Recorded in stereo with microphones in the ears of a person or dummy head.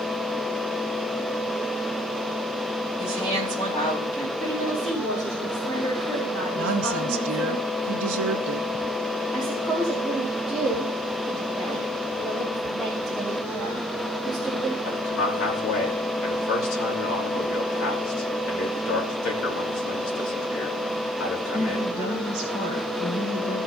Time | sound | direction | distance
3.0 | a woman speaking | 25° left (ahead or behind) | 3.5 m
4.4 | a woman speaking | 30° left (ahead or behind) | 5 m
6.5 | a woman speaking | 80° right | 1.8 m
9.3 | a woman speaking | 5° right (ahead or behind) | 1.5 m
14.8 | a man speaking | 80° left | 2.5 m
21.5 | a woman speaking | 15° left (ahead or behind) | 2 m